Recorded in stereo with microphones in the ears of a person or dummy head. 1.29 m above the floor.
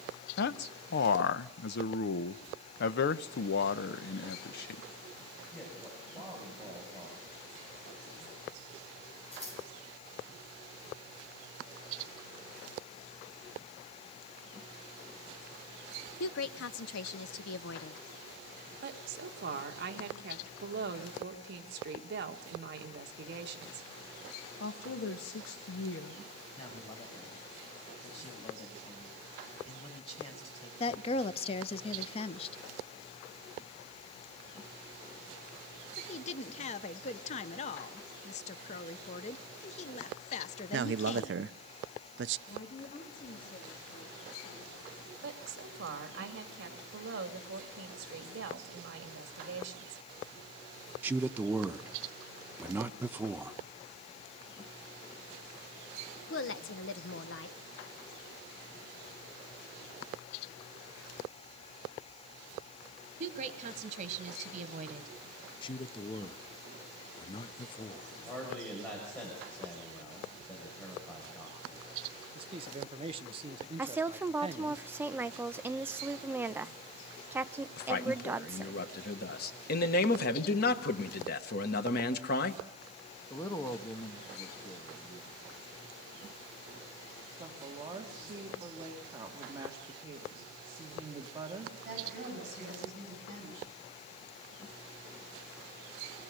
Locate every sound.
0.4 s a man speaking: 60° left (ahead or behind), 0.7 m
5.5 s a man speaking: 5° right (ahead or behind), 7 m
9.3 s scissors: 25° left (ahead or behind), 6 m
16.2 s a woman speaking: 70° left (ahead or behind), 0.8 m
18.8 s a woman speaking: 60° right (ahead or behind), 1.8 m
24.6 s a woman speaking: 70° left (ahead or behind), 1.3 m
26.6 s a man speaking: 25° left (ahead or behind), 6 m
30.8 s a woman speaking: 35° left (ahead or behind), 0.7 m
36.0 s a woman speaking: 45° left (ahead or behind), 0.9 m
40.7 s a man speaking: 60° right (ahead or behind), 0.5 m
42.5 s a woman speaking: 40° left (ahead or behind), 3 m
45.2 s a woman speaking: 70° right (ahead or behind), 2 m
51.0 s a man speaking: 10° right (ahead or behind), 0.7 m
56.3 s a woman speaking: 65° left (ahead or behind), 1.1 m
63.2 s a woman speaking: 40° right (ahead or behind), 1.1 m
65.6 s a man speaking: 30° left (ahead or behind), 0.7 m
68.2 s a man speaking: centre (ahead or behind), 6 m
72.3 s a man speaking: 30° right (ahead or behind), 0.8 m
73.8 s a woman speaking: 15° right (ahead or behind), 0.6 m
77.8 s a man speaking: 60° left (ahead or behind), 1.5 m
83.3 s a woman speaking: 15° left (ahead or behind), 1.3 m
87.3 s a woman speaking: 25° right (ahead or behind), 2 m
91.8 s a woman speaking: 50° right (ahead or behind), 9.5 m